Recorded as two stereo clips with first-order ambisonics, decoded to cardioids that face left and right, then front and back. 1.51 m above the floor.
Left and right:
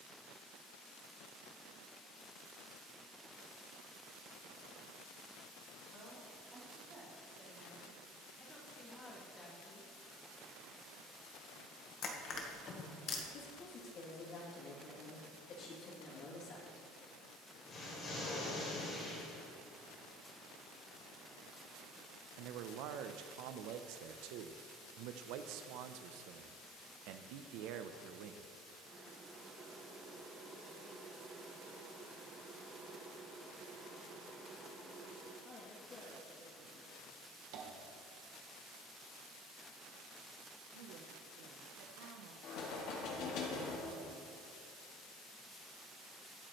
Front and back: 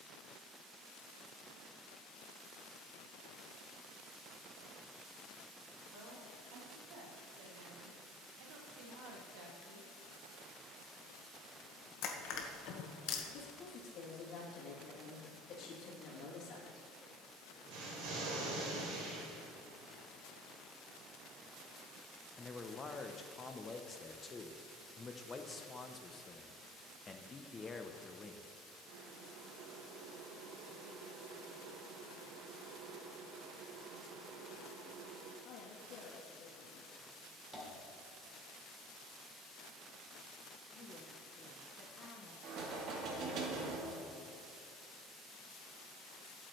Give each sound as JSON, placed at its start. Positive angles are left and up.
{"t": 5.9, "sound": "a woman speaking", "azimuth_deg": -155, "distance_m": 4.0}
{"t": 12.0, "sound": "crushing", "azimuth_deg": 35, "distance_m": 1.5}
{"t": 13.3, "sound": "a woman speaking", "azimuth_deg": 40, "distance_m": 3.0}
{"t": 17.7, "sound": "an explosion", "azimuth_deg": 155, "distance_m": 4.5}
{"t": 22.4, "sound": "a man speaking", "azimuth_deg": -75, "distance_m": 0.8}
{"t": 28.9, "sound": "boiling", "azimuth_deg": -160, "distance_m": 2.0}
{"t": 35.5, "sound": "a woman speaking", "azimuth_deg": 25, "distance_m": 1.6}
{"t": 37.5, "sound": "tapping", "azimuth_deg": -95, "distance_m": 2.5}
{"t": 40.7, "sound": "a woman speaking", "azimuth_deg": -65, "distance_m": 1.2}
{"t": 42.4, "sound": "knocking", "azimuth_deg": 135, "distance_m": 2.0}